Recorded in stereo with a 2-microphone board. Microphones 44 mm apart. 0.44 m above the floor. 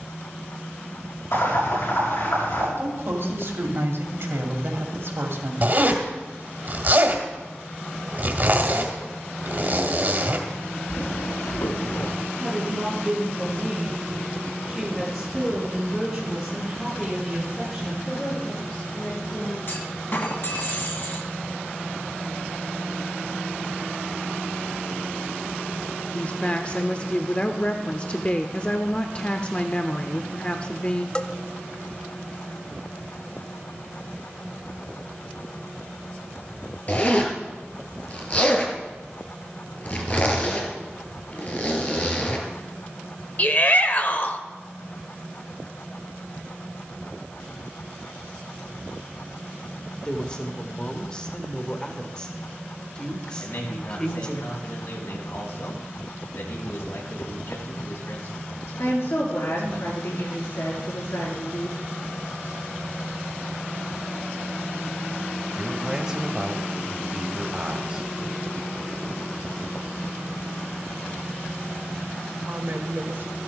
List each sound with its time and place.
1.3 s boiling: 75° left (ahead or behind), 7 m
2.8 s a woman speaking: 65° right (ahead or behind), 2.5 m
5.6 s a zipper: 45° right (ahead or behind), 1.9 m
10.9 s footsteps: 75° left (ahead or behind), 3.5 m; by 12.1 s 55° left (ahead or behind), 3 m
12.4 s a woman speaking: 5° left (ahead or behind), 8.5 m
18.1 s a woman speaking: 35° left (ahead or behind), 7 m
19.7 s a clunk: 50° left (ahead or behind), 1.5 m
26.1 s a woman speaking: 25° left (ahead or behind), 0.8 m
31.1 s a bell: 25° left (ahead or behind), 0.9 m
36.9 s a zipper: 35° left (ahead or behind), 2.5 m
43.4 s a shout: 40° left (ahead or behind), 1.3 m
50.0 s a woman speaking: 20° left (ahead or behind), 1.7 m
53.4 s a man speaking: 70° left (ahead or behind), 3.5 m
58.8 s a woman speaking: 75° left (ahead or behind), 6 m
65.5 s a man speaking: 15° right (ahead or behind), 1.9 m
72.5 s a woman speaking: 50° right (ahead or behind), 1.9 m